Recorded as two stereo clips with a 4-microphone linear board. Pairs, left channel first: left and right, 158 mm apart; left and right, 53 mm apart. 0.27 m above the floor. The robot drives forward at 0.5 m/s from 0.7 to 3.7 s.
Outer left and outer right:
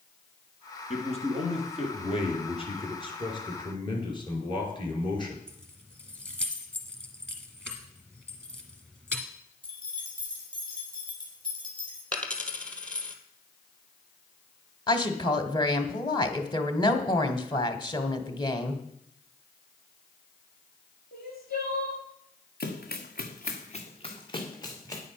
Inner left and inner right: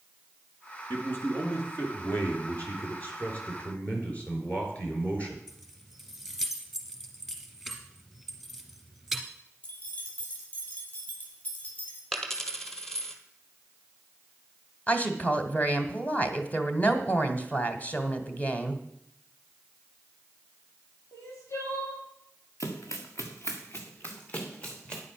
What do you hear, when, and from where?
0.9 s a man speaking: 40° left (ahead or behind), 3 m; by 5.4 s 30° left (ahead or behind), 4 m
5.5 s keys jangling: 5° left (ahead or behind), 2 m
9.6 s keys jangling: 30° left (ahead or behind), 4 m
12.1 s a dropped coin: 10° left (ahead or behind), 1.5 m
14.9 s a woman speaking: 30° left (ahead or behind), 1.3 m
21.1 s crying: 65° left (ahead or behind), 4.5 m
22.6 s running footsteps: 85° left, 1.9 m; by 25.0 s 20° left (ahead or behind), 3.5 m